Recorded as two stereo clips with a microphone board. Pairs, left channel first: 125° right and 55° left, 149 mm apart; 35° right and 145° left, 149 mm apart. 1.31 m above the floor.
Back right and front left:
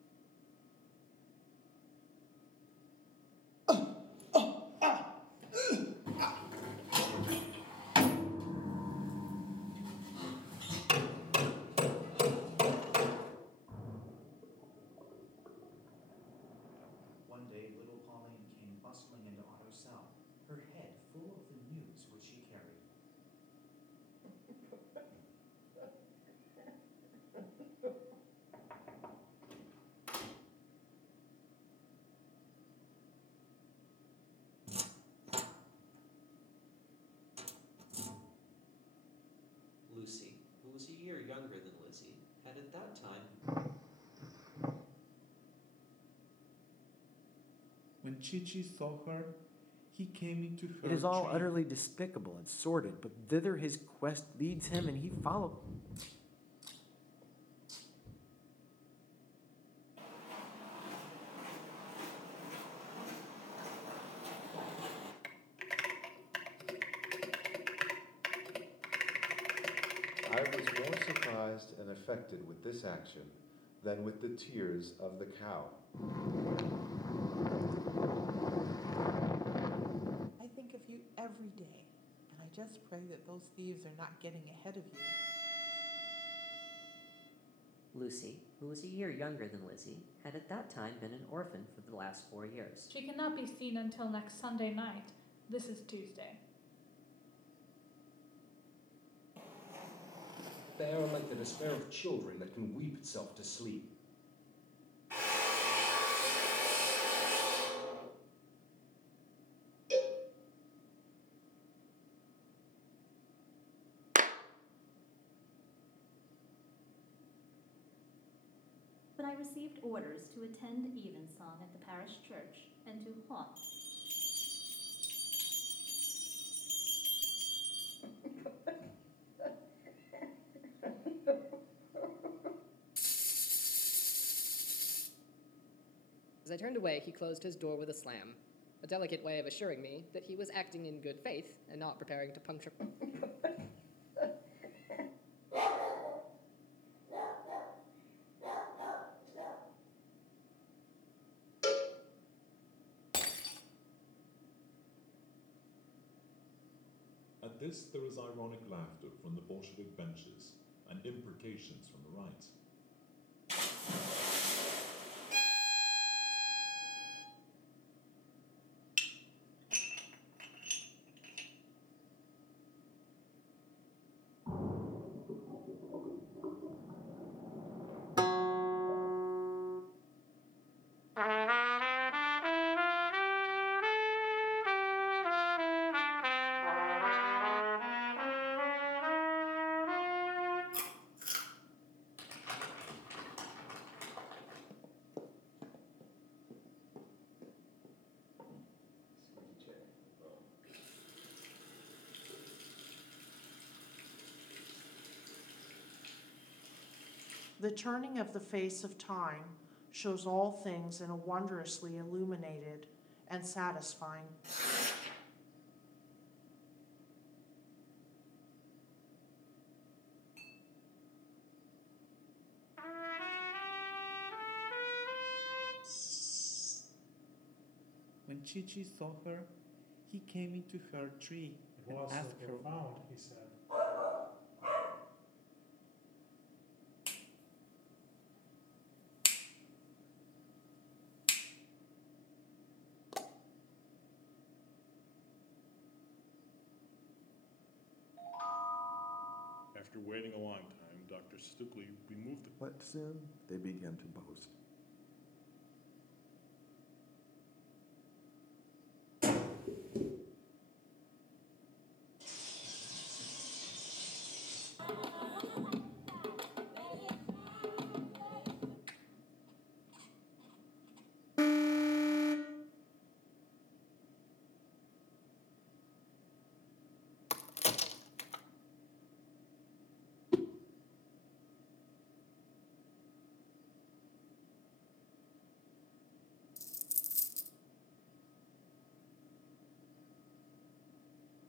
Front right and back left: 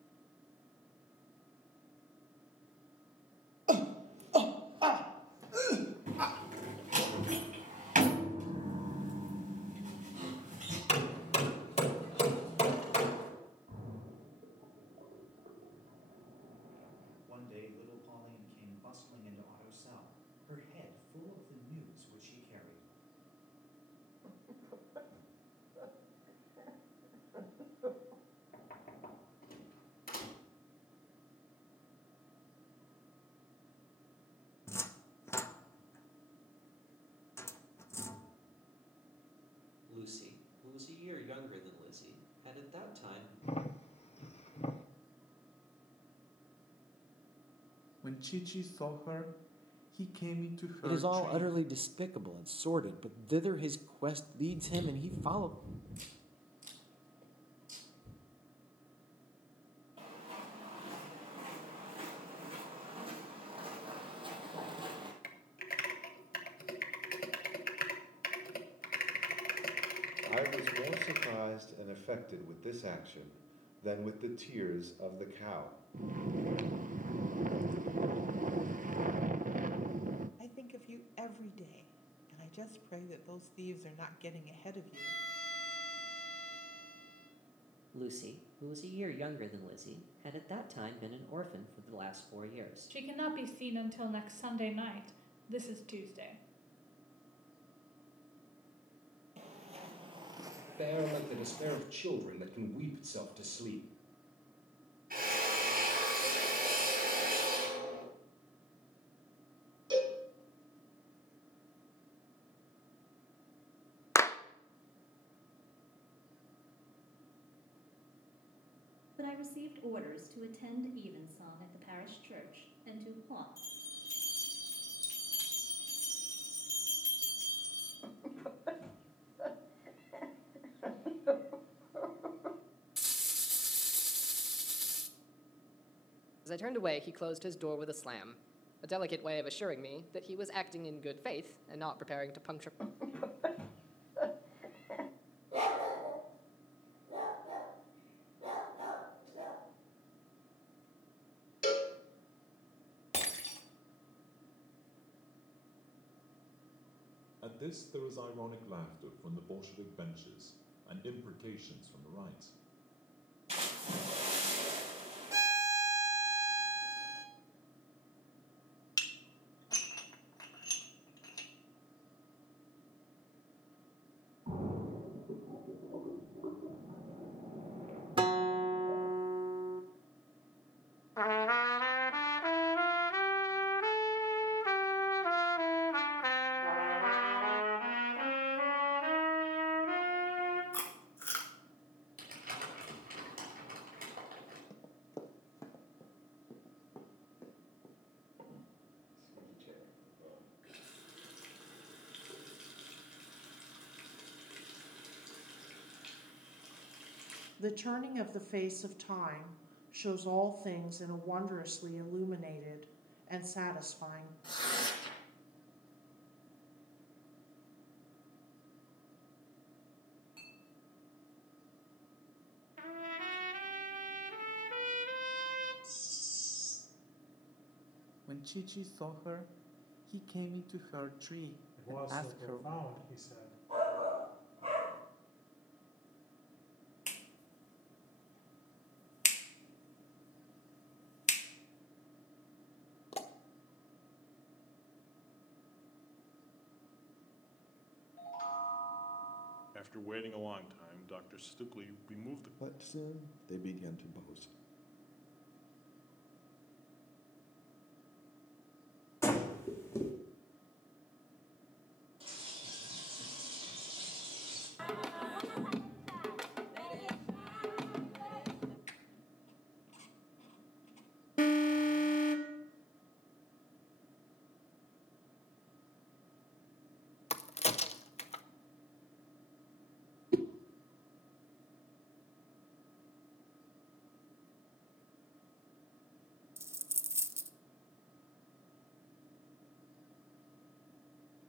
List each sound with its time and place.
3.7 s a shout: 120° left, 1.4 m; by 7.1 s 60° left, 2.5 m
6.1 s a door slam: 110° left, 5.5 m
10.9 s hammering: 10° left, 4.5 m
13.7 s a splash: 145° left, 4 m
17.3 s a man speaking: 110° left, 5 m
24.2 s laughter: 80° left, 1.3 m
28.5 s knocking: 45° right, 2.5 m
34.7 s a cupboard door: 30° left, 0.7 m
39.9 s a man speaking: 100° left, 3 m
43.4 s a crack: 5° right, 0.8 m
48.0 s a man speaking: 30° left, 1.7 m
50.8 s a man speaking: 165° left, 0.6 m
54.5 s chewing: 120° left, 4 m
60.0 s footsteps: 95° left, 7 m
65.2 s typing on a keyboard: 35° right, 1.3 m
70.3 s a man speaking: straight behind, 1.5 m
75.9 s snoring: 170° left, 0.6 m
80.4 s a woman speaking: straight ahead, 1.0 m
84.9 s a violin: 130° left, 5 m
87.9 s a man speaking: 165° left, 0.8 m
92.9 s a woman speaking: 175° left, 1.6 m
99.4 s footsteps: 130° left, 2 m; by 101.8 s 30° left, 1.8 m
100.8 s a man speaking: 170° left, 1.7 m
105.1 s a drill: 130° left, 6.5 m
109.9 s a cowbell: 90° left, 4 m
114.2 s a clap: 35° left, 0.6 m
119.2 s a woman speaking: 130° left, 2.5 m
123.6 s a bell: 35° left, 2.5 m
128.0 s laughter: 120° right, 1.0 m
133.0 s a rattle: 125° right, 1.1 m
136.5 s a man speaking: 120° right, 0.5 m
142.8 s laughter: 115° right, 0.6 m
145.5 s a dog barking: 100° left, 8 m
151.6 s a cowbell: 55° right, 3 m
153.1 s breaking glass: 70° right, 1.4 m
157.4 s a man speaking: 160° right, 1.2 m
163.5 s a splash: 95° left, 7 m
165.3 s a violin: 75° left, 1.0 m
169.0 s dishes clattering: 30° left, 1.2 m
174.5 s a splash: 115° left, 3.5 m
178.2 s a guitar: 105° left, 1.2 m
181.2 s a trumpet: 20° right, 0.6 m
186.6 s a trumpet: 145° left, 3 m
190.7 s chewing: 40° left, 2 m
192.2 s crumpling: 130° left, 5 m
194.7 s running footsteps: 10° right, 1.4 m; by 197.9 s 40° left, 3.5 m
198.4 s a squeak: 115° left, 3 m
200.6 s a running tap: 60° left, 3 m
207.6 s a woman speaking: 150° left, 1.1 m
214.4 s tearing paper: 20° left, 3.5 m
220.4 s a clink: 90° left, 4.5 m
222.8 s a trumpet: 165° left, 1.2 m
225.8 s a rattle: 95° left, 5 m
228.3 s a man speaking: 80° left, 0.9 m
231.8 s a man speaking: 30° left, 4 m
233.7 s a shout: 100° left, 5 m
237.1 s a clap: 70° right, 1.3 m
243.1 s a pop: 35° right, 1.0 m
248.2 s a chime: 45° right, 2 m
249.7 s a man speaking: 125° right, 0.9 m
252.6 s a man speaking: 55° right, 0.8 m
259.2 s breathing: 35° left, 2 m
262.2 s a bird: 95° left, 3 m
264.8 s singing: 60° left, 0.7 m
268.9 s a squeak: straight ahead, 1.2 m
271.4 s an alarm: 55° right, 1.2 m
277.3 s a crack: 80° right, 0.5 m
280.3 s a whoosh: 150° left, 0.8 m
286.6 s a dropped coin: 165° right, 0.6 m